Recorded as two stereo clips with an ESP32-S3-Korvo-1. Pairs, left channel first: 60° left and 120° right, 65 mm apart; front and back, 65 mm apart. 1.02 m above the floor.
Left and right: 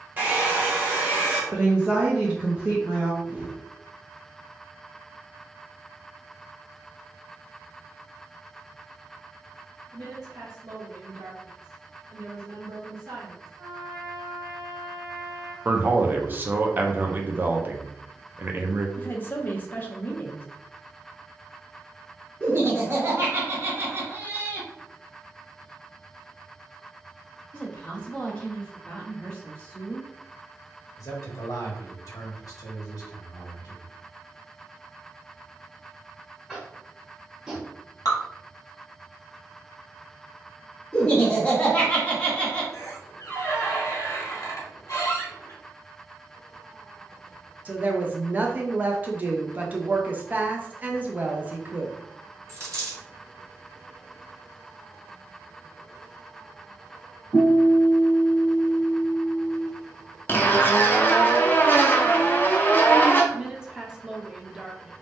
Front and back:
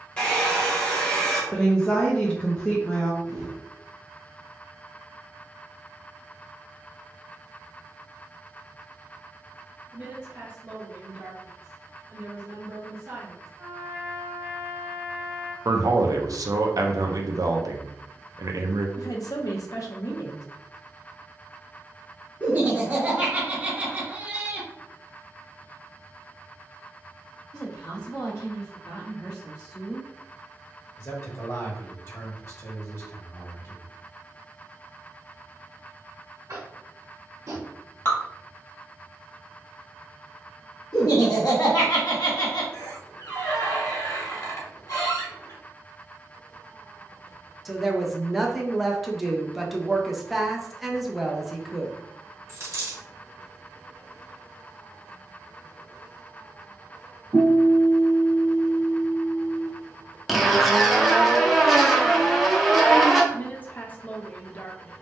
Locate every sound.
0.2 s a hair dryer: 70° right, 0.9 m
1.5 s a woman speaking: 65° right, 0.5 m
3.2 s a whoosh: 175° left, 0.7 m
9.9 s a woman speaking: 120° right, 0.9 m
13.6 s a trumpet: 105° right, 1.2 m
15.7 s a man speaking: 175° right, 0.5 m
19.0 s a woman speaking: 5° left, 0.6 m
22.4 s laughter: 130° right, 0.9 m
27.5 s a woman speaking: 5° right, 1.4 m
31.0 s a man speaking: 35° left, 1.1 m
36.5 s tapping: 160° left, 1.0 m
38.0 s dripping: 50° left, 1.1 m
40.9 s laughter: 10° right, 1.3 m
42.7 s a squeak: 25° left, 1.0 m
47.6 s a woman speaking: 95° right, 0.5 m
52.5 s a dropped coin: 150° right, 1.7 m
57.3 s a guitar: 145° right, 1.8 m
60.3 s a zipper: 90° left, 0.5 m
63.3 s a woman speaking: 50° right, 0.6 m